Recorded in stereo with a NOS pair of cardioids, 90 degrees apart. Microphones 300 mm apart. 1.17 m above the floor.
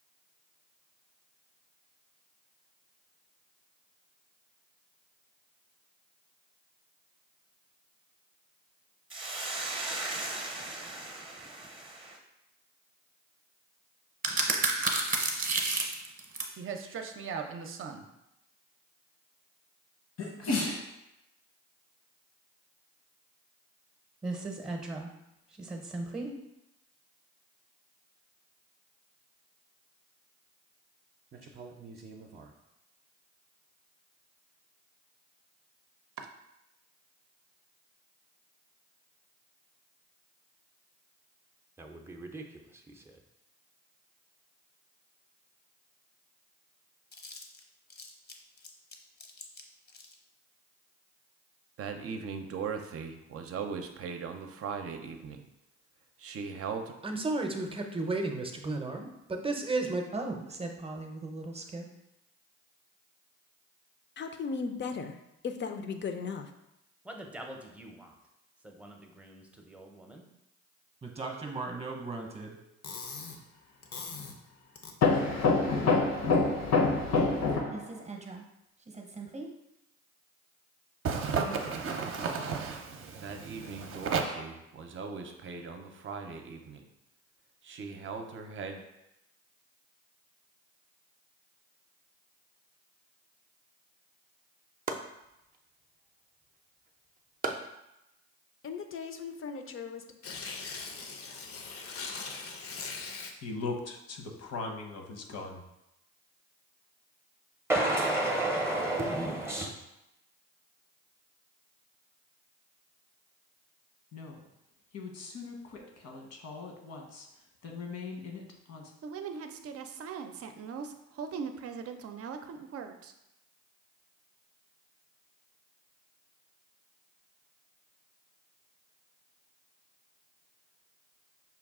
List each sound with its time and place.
9.1 s a hiss: 20° right, 0.8 m
14.2 s a crack: 30° right, 0.9 m
16.6 s a man speaking: 45° right, 0.6 m
20.2 s a sneeze: 60° left, 1.0 m
24.2 s a woman speaking: 20° right, 0.7 m
31.3 s a man speaking: 35° right, 0.5 m
36.2 s chopping: 65° right, 0.5 m
41.8 s a man speaking: 10° right, 0.5 m
47.1 s chewing: 35° left, 0.7 m
51.8 s a man speaking: 55° right, 0.6 m
57.0 s a man speaking: 20° right, 0.7 m
60.1 s a woman speaking: 20° right, 0.8 m
64.2 s a woman speaking: 40° left, 0.5 m
67.0 s a man speaking: 5° right, 0.7 m
71.0 s a man speaking: 20° right, 0.9 m
72.8 s cutlery clinking: 55° left, 0.7 m
75.0 s hammering: 65° left, 0.9 m
77.7 s a woman speaking: 25° right, 0.8 m
81.0 s a zipper: 50° right, 0.6 m
83.2 s a man speaking: 45° right, 0.7 m
94.9 s chopping: 30° right, 0.6 m
98.6 s a woman speaking: 45° left, 0.6 m
100.2 s tearing paper: 55° left, 0.7 m
103.4 s a man speaking: 60° left, 0.9 m
107.7 s a drill: 10° right, 0.7 m
114.1 s a woman speaking: 70° left, 1.1 m
119.0 s a woman speaking: 55° right, 0.5 m